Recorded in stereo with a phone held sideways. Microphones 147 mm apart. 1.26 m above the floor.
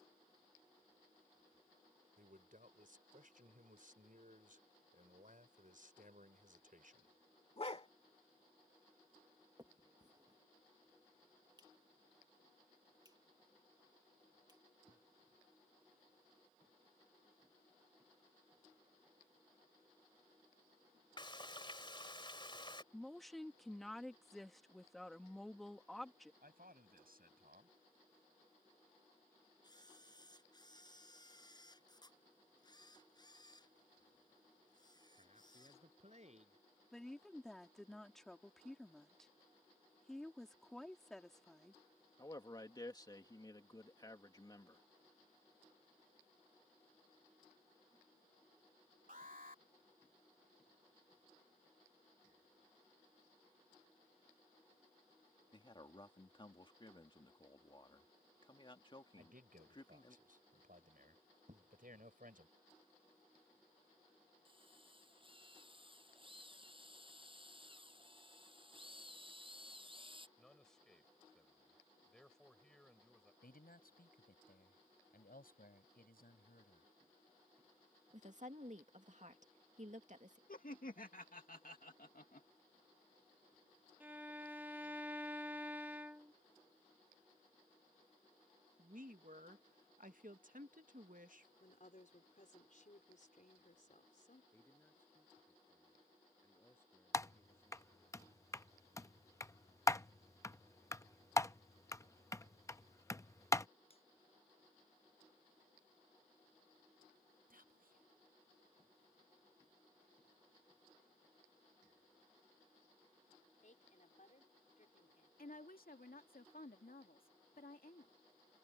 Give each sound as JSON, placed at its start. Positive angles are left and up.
{"t": 2.2, "sound": "a man speaking", "side_deg": -65}
{"t": 7.6, "sound": "a dog barking", "side_deg": 40}
{"t": 9.6, "sound": "a finger snap", "side_deg": -25}
{"t": 14.9, "sound": "an explosion", "side_deg": -75}
{"t": 21.2, "sound": "frying", "side_deg": 35}
{"t": 22.9, "sound": "a woman speaking", "side_deg": 0}
{"t": 26.4, "sound": "a man speaking", "side_deg": -80}
{"t": 29.6, "sound": "a camera shutter", "side_deg": 30}
{"t": 35.2, "sound": "a man speaking", "side_deg": -50}
{"t": 36.9, "sound": "a woman speaking", "side_deg": 5}
{"t": 42.2, "sound": "a man speaking", "side_deg": 25}
{"t": 49.1, "sound": "an alarm", "side_deg": -70}
{"t": 55.5, "sound": "a man speaking", "side_deg": 35}
{"t": 59.2, "sound": "a man speaking", "side_deg": -70}
{"t": 61.5, "sound": "an explosion", "side_deg": -60}
{"t": 64.5, "sound": "a drill", "side_deg": -35}
{"t": 70.4, "sound": "a man speaking", "side_deg": 5}
{"t": 73.4, "sound": "a man speaking", "side_deg": 80}
{"t": 78.1, "sound": "a woman speaking", "side_deg": -55}
{"t": 80.5, "sound": "laughter", "side_deg": 75}
{"t": 84.0, "sound": "a violin", "side_deg": -10}
{"t": 88.8, "sound": "a woman speaking", "side_deg": -65}
{"t": 91.6, "sound": "a woman speaking", "side_deg": 60}
{"t": 94.5, "sound": "a man speaking", "side_deg": 15}
{"t": 97.1, "sound": "typing on a keyboard", "side_deg": 20}
{"t": 103.9, "sound": "a finger snap", "side_deg": 40}
{"t": 107.5, "sound": "whispering", "side_deg": -70}
{"t": 113.6, "sound": "a woman speaking", "side_deg": 60}
{"t": 115.4, "sound": "a woman speaking", "side_deg": 85}